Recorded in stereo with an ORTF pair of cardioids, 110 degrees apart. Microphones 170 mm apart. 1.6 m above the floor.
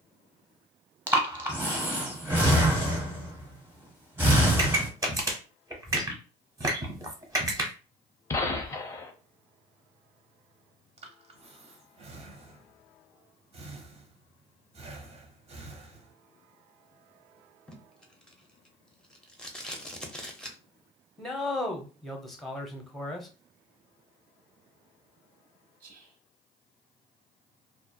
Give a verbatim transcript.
No! Yelled the scholars in chorus.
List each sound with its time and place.
1.1 s breathing: 10° right, 0.8 m
4.5 s a pop: 20° right, 0.8 m
8.3 s a gunshot: 15° left, 0.5 m
11.0 s breathing: 35° right, 0.7 m
17.7 s tape being pulled: 5° left, 0.6 m
21.2 s a man speaking: straight ahead, 0.7 m
25.8 s whispering: 70° right, 0.7 m